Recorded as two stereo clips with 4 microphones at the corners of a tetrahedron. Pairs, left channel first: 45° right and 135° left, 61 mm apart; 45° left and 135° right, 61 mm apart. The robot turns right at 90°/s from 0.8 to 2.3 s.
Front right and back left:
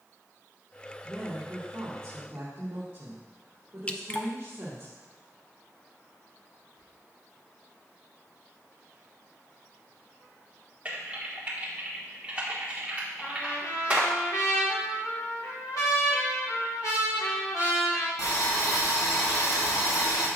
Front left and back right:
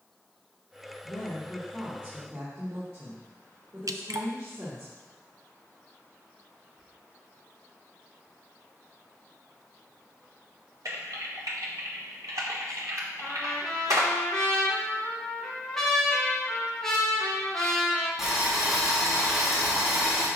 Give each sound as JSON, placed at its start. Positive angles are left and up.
{"t": 1.0, "sound": "a woman speaking", "azimuth_deg": 70, "distance_m": 2.5}
{"t": 3.9, "sound": "dripping", "azimuth_deg": -115, "distance_m": 0.5}
{"t": 6.8, "sound": "whispering", "azimuth_deg": -50, "distance_m": 1.9}
{"t": 10.8, "sound": "typing on a keyboard", "azimuth_deg": -160, "distance_m": 1.6}
{"t": 13.2, "sound": "a trumpet", "azimuth_deg": -35, "distance_m": 2.0}
{"t": 18.2, "sound": "boiling", "azimuth_deg": -55, "distance_m": 3.5}